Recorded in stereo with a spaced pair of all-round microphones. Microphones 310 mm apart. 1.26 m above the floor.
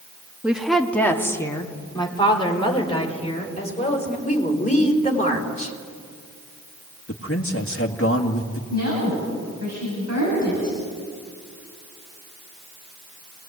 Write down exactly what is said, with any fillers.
We've had deaths here. My father and mother died here, as well as... We will lead the march. The princess had gone with the... No, for she burned it.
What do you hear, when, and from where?
0.4 s a woman speaking: 5° right (ahead or behind), 1.8 m; by 4.2 s 20° left (ahead or behind), 5.5 m
4.2 s a woman speaking: 25° left (ahead or behind), 4 m
7.1 s a man speaking: 45° left (ahead or behind), 2 m
8.7 s a woman speaking: 55° right (ahead or behind), 9.5 m